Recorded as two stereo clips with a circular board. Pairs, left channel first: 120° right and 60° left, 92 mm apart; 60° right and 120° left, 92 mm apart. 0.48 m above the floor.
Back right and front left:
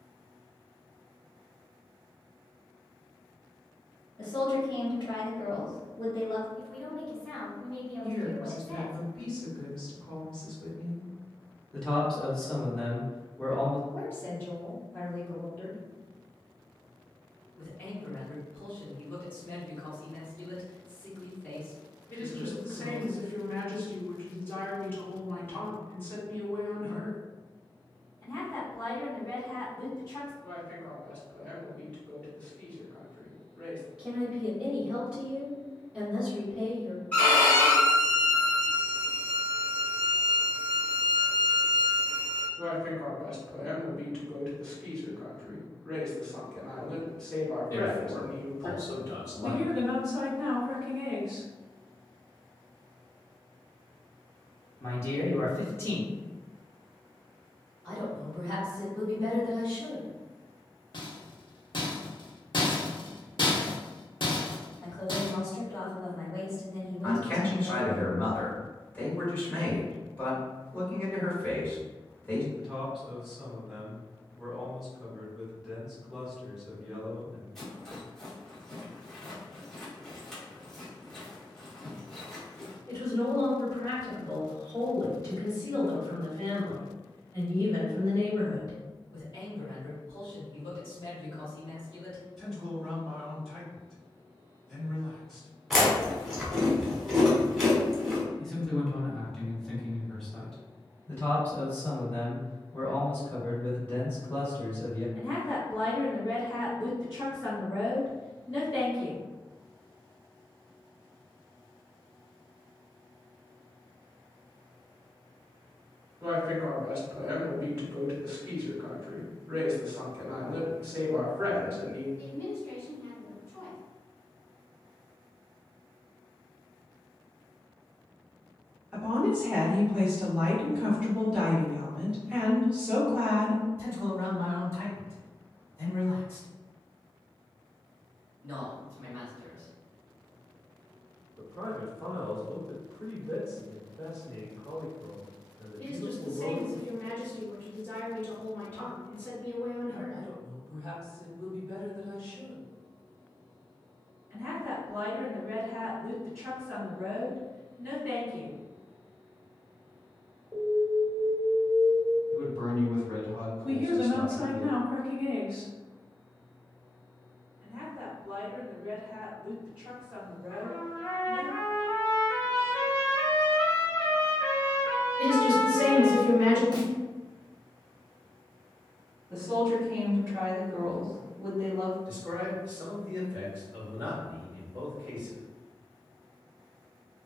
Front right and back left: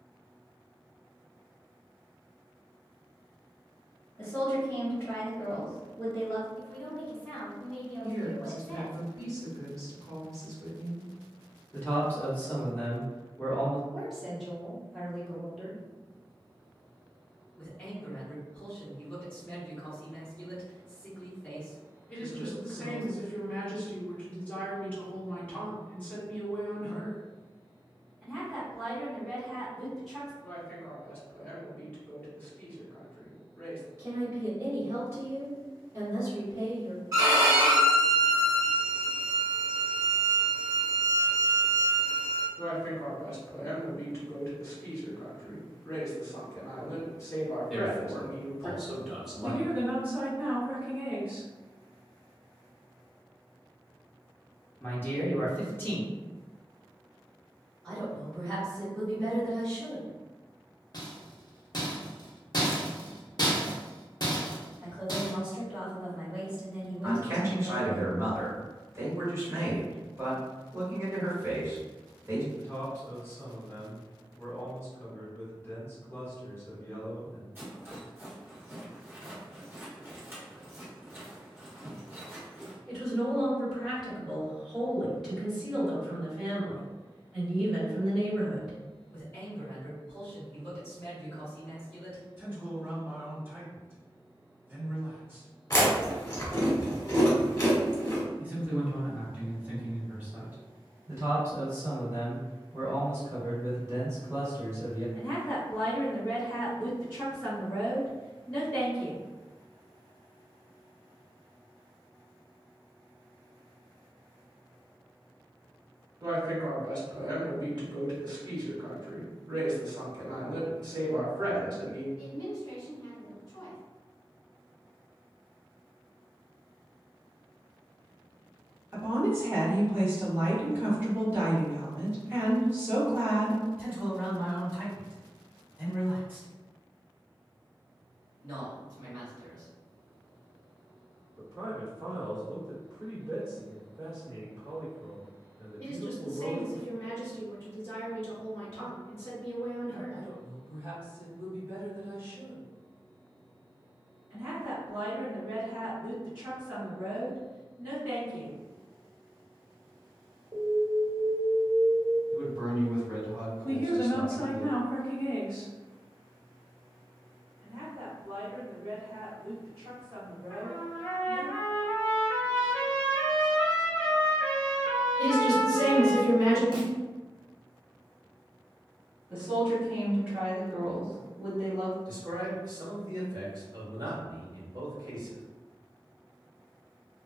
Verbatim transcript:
The soldier came to try the girls. Would they love? If we don't make a sound, we may be able to hear what it says. Here, Missus Madden, be so good as to call Missus Whitney. The tops of some of them were almost... Where, said Joel, utterly bewildered. With anger and repulsion, he looked at Smedrikov's emasculate, sickly face. It is just the same as if your majesty were to desire me to hold my tongue and set me away unheard. And have that blighter in the red hat loot the trunks. I think our best plan will be to go to the Caesar country. Raise. Can I be of any help to you, and thus repay your... I think our best plan will be to go to the Caesar country, raise the sunken island, save our friends, and you also does. We hear them outside now cracking eggs. My dear, you are fifteen. I don't know. Perhaps it will be better that I should. My clothing all stripped off above my waist, and then he went. On catching sight of their mother, they were dismayed, but looking into her face, they... The tops of some of them were almost covered with dense clusters of yellow and... It was no longer practicable wholly to conceal them from the family, and even from the neighborhood. With anger and repulsion, he looked at Smedrikov's emasculate... Tentacle around my arm tightened, then relaxed. He simply went on acting and thinking in her sight. The tops of some of them were almost covered with dense clusters of yellow... And have that blighter in the red hat loot the trucks on the road? No, thank you. I think our best plan will be to go to the Caesar country, raise the sunken island, and save our friends and the... The administration has no choice. Upon his head he placed a light and comfortable diving helmet, and, so clad, tentacle around my arm tightened, and relaxed. No, it's my master's. The private files looked at pretty Betsy and fascinating Polychrome. It is just the same as if your majesty were to desire me to hold my tongue and set me away unheard. I don't know, perhaps it will be better than I should. And have that blighter in the red hat loot the trucks on the road? No, thank you. It would burn you with red hot. We hear them outside now cracking eggs. And have that blighter in the red hat loot the trucks on the road? No. It is just the same as if your majesty... The soldier came to try the girls. Would they love... Describe some of the effects of monotony in both cases.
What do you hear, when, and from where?
4.2 s a woman speaking: 120° right, 1.5 m
6.6 s a woman speaking: 60° right, 1.2 m
8.0 s a woman speaking: 160° left, 1.2 m
11.7 s a man speaking: 50° right, 0.8 m
13.9 s a woman speaking: 145° right, 1.0 m
17.6 s a man speaking: 110° right, 0.9 m
22.1 s a woman speaking: 115° right, 0.9 m
28.2 s a woman speaking: 150° right, 1.2 m
30.4 s a woman speaking: 85° right, 1.0 m
34.0 s a woman speaking: 130° left, 1.2 m
37.1 s a violin: 170° left, 1.4 m
42.6 s a woman speaking: 45° right, 1.1 m
47.7 s a man speaking: 150° right, 1.3 m
49.4 s a woman speaking: 145° left, 1.4 m
54.8 s a man speaking: 100° right, 0.8 m
57.8 s a woman speaking: 140° right, 1.5 m
60.9 s a rattle: 95° right, 0.5 m
64.8 s a woman speaking: 165° right, 1.5 m
67.0 s a man speaking: 175° left, 1.5 m
72.5 s a man speaking: 20° right, 1.1 m
77.5 s a rattle: 160° left, 1.1 m
82.9 s a woman speaking: 150° right, 1.6 m
89.1 s a man speaking: 115° right, 1.3 m
92.4 s a man speaking: 155° left, 1.0 m
95.7 s chewing: 25° right, 1.0 m
98.4 s a man speaking: 160° left, 0.7 m
101.1 s a man speaking: 175° left, 1.9 m
105.2 s a woman speaking: 105° right, 1.0 m
116.2 s a woman speaking: 110° left, 1.3 m
122.2 s a woman speaking: 80° right, 0.9 m
128.9 s a woman speaking: 120° left, 1.2 m
133.8 s a man speaking: 170° right, 1.9 m
138.4 s a man speaking: 110° left, 1.5 m
141.4 s a man speaking: 165° right, 1.7 m
145.8 s a woman speaking: 65° right, 0.8 m
150.1 s a woman speaking: 80° left, 1.1 m
154.3 s a woman speaking: 95° left, 1.5 m
160.5 s an alarm: 125° left, 1.3 m
162.3 s a man speaking: 170° right, 1.8 m
163.6 s a woman speaking: straight ahead, 0.8 m
167.6 s a woman speaking: 120° left, 1.0 m
170.5 s a trumpet: 125° right, 1.0 m
175.2 s a woman speaking: 115° left, 1.4 m
176.7 s a snare drum: 100° left, 1.1 m
179.3 s a woman speaking: 70° left, 1.3 m
182.1 s a man speaking: 120° left, 1.3 m